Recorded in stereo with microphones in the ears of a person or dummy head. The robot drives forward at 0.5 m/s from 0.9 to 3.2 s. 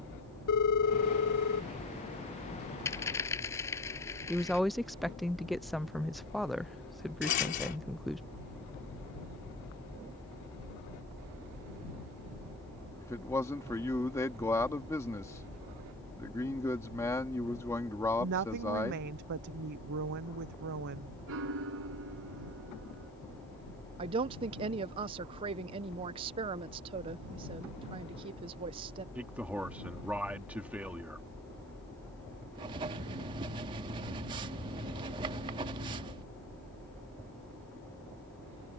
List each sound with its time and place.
0.5 s a phone ringing: 80° left; by 1.7 s 85° left
2.9 s a dropped coin: 15° left (ahead or behind)
4.3 s a woman speaking: centre (ahead or behind)
7.2 s a rattle: 55° left (ahead or behind)
13.0 s a man speaking: 10° left (ahead or behind)
18.2 s a woman speaking: 55° right (ahead or behind)
21.3 s a piano: 70° right (ahead or behind)
24.0 s a woman speaking: 30° right (ahead or behind)
29.1 s a man speaking: 5° right (ahead or behind)
32.5 s writing: 25° right (ahead or behind)